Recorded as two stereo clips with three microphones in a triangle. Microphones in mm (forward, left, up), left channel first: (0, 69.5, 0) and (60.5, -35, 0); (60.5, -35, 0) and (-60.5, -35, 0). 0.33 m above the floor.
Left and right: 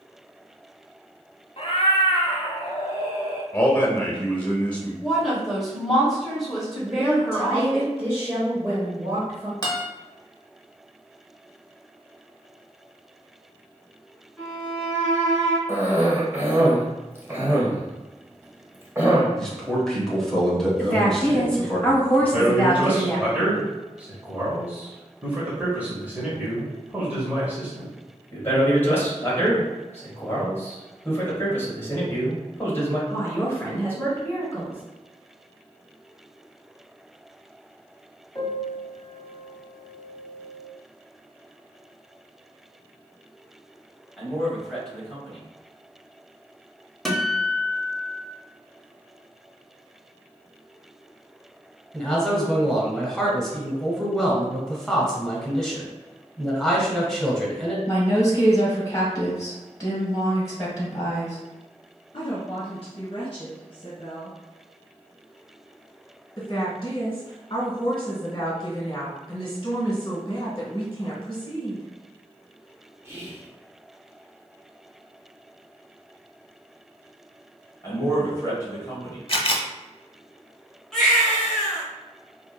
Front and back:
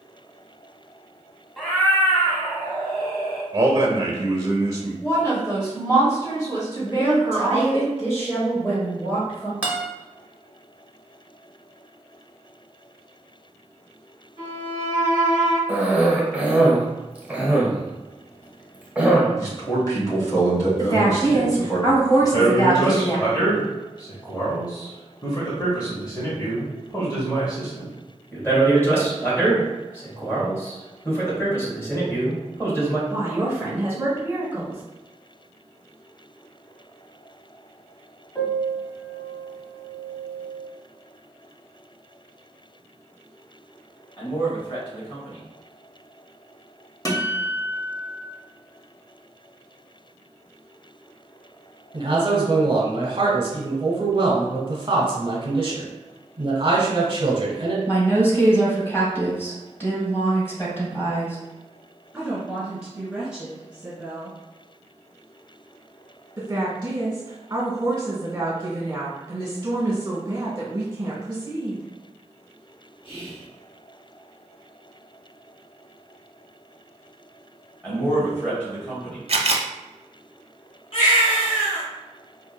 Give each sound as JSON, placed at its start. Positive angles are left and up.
{"t": 1.6, "sound": "a cat meowing", "azimuth_deg": 85, "distance_m": 0.7}
{"t": 3.5, "sound": "a man speaking", "azimuth_deg": 180, "distance_m": 0.9}
{"t": 5.0, "sound": "a woman speaking", "azimuth_deg": 30, "distance_m": 1.4}
{"t": 6.8, "sound": "a woman speaking", "azimuth_deg": -20, "distance_m": 1.5}
{"t": 9.6, "sound": "a guitar", "azimuth_deg": 115, "distance_m": 1.1}
{"t": 14.4, "sound": "a violin", "azimuth_deg": 35, "distance_m": 1.8}
{"t": 15.7, "sound": "a cough", "azimuth_deg": -110, "distance_m": 1.4}
{"t": 19.4, "sound": "a man speaking", "azimuth_deg": 35, "distance_m": 1.3}
{"t": 20.8, "sound": "a woman speaking", "azimuth_deg": 45, "distance_m": 1.4}
{"t": 22.2, "sound": "a man speaking", "azimuth_deg": 5, "distance_m": 1.3}
{"t": 28.3, "sound": "a man speaking", "azimuth_deg": 55, "distance_m": 1.9}
{"t": 33.1, "sound": "a woman speaking", "azimuth_deg": 155, "distance_m": 1.5}
{"t": 38.4, "sound": "a piano", "azimuth_deg": 70, "distance_m": 0.9}
{"t": 44.2, "sound": "a man speaking", "azimuth_deg": 30, "distance_m": 1.9}
{"t": 47.0, "sound": "a guitar", "azimuth_deg": 35, "distance_m": 0.8}
{"t": 51.9, "sound": "a man speaking", "azimuth_deg": -155, "distance_m": 1.2}
{"t": 57.9, "sound": "a woman speaking", "azimuth_deg": 65, "distance_m": 2.0}
{"t": 62.1, "sound": "a woman speaking", "azimuth_deg": 95, "distance_m": 1.4}
{"t": 66.4, "sound": "a woman speaking", "azimuth_deg": 130, "distance_m": 1.0}
{"t": 73.0, "sound": "whispering", "azimuth_deg": 0, "distance_m": 1.6}
{"t": 77.8, "sound": "a man speaking", "azimuth_deg": 75, "distance_m": 1.7}
{"t": 79.3, "sound": "a camera shutter", "azimuth_deg": 155, "distance_m": 0.6}
{"t": 80.9, "sound": "a baby crying", "azimuth_deg": 35, "distance_m": 1.9}